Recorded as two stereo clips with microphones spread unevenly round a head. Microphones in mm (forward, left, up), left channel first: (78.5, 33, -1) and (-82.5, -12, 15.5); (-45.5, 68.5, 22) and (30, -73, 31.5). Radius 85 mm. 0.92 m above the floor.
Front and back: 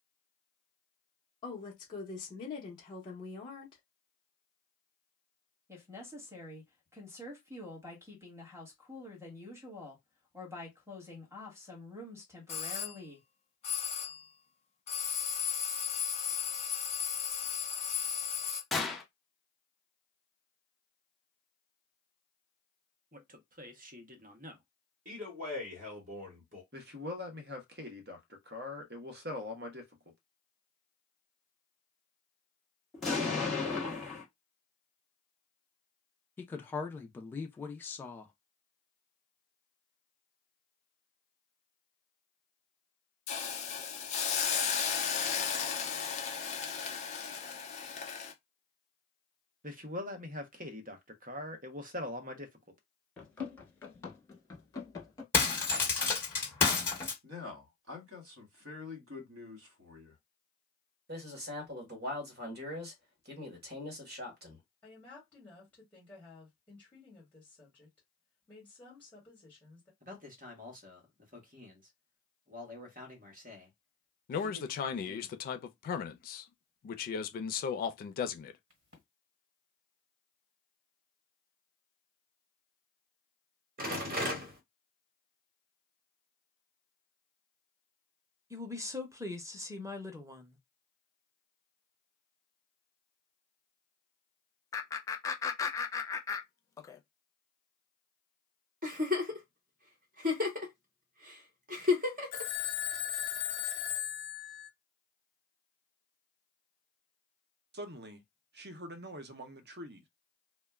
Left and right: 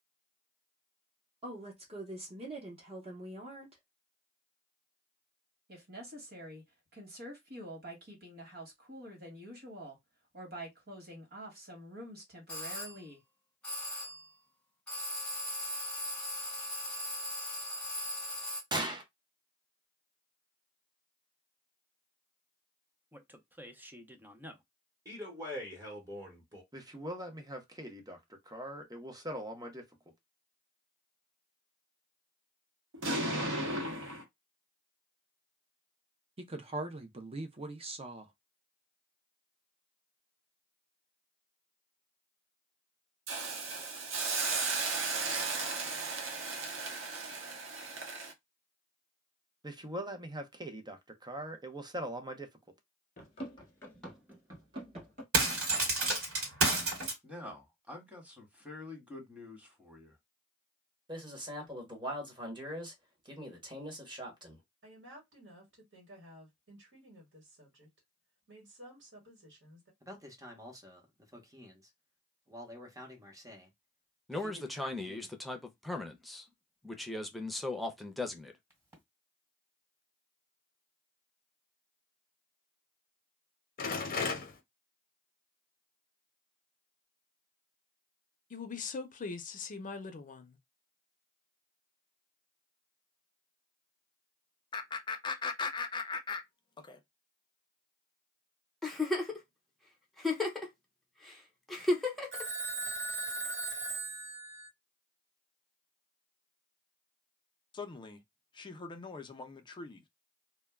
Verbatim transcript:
Oh, let's go this minute and tell them we aren't. If necessary, conserve fuel by keeping the house cooler than usual, or by closing off some rooms temporarily. What took place she did not know. Eat away, hellborn bull. If you will let me have Katie, Doctor Carr, it will settle all my difficulties. He could hardly believe what he saw. If you will let me have Katie, Doctor Carr, it will settle all my difficulties. Now, I've got some fairly good news for you. This is a sample of the wilds of Honduras. Give me the tameness of Shopton. I am apt enough to think I have, in treating of this subject, made some suppositions that... About this time also, the Phocians, while they were founding Marseille... Nor is the Chinese the type of permanence, which he has been so often designated. You will be so pleased to see my little one. Okay. Suddenly, she heard a noise among the trees.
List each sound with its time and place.
1.4 s a woman speaking: 25° right, 0.9 m
5.7 s a woman speaking: 85° right, 1.4 m
12.5 s a doorbell: 40° left, 0.9 m
18.7 s a gunshot: 60° right, 0.6 m
23.1 s a man speaking: 140° right, 0.6 m
25.1 s a man speaking: 130° right, 1.3 m
26.7 s a man speaking: 130° right, 0.8 m
32.9 s an explosion: 75° right, 1.0 m
36.4 s a woman speaking: 40° right, 0.5 m
43.3 s a hiss: 40° right, 0.6 m
49.6 s a man speaking: 125° right, 0.6 m
53.2 s running footsteps: 105° left, 1.0 m; by 55.2 s 55° right, 1.1 m
55.3 s breaking glass: 65° right, 1.4 m
57.2 s a man speaking: 145° right, 1.2 m
61.1 s a man speaking: 125° right, 1.3 m
64.8 s a woman speaking: 65° right, 1.4 m
70.0 s a man speaking: 130° right, 1.1 m
74.3 s a man speaking: 30° left, 0.5 m
78.7 s a crack: 135° right, 1.4 m
83.8 s a rattle: 155° left, 0.8 m
88.5 s a woman speaking: 120° left, 0.6 m
94.7 s laughter: 75° left, 0.6 m
98.8 s a giggle: 160° right, 0.9 m
102.3 s a phone ringing: 30° right, 0.9 m
107.7 s a man speaking: 175° left, 0.5 m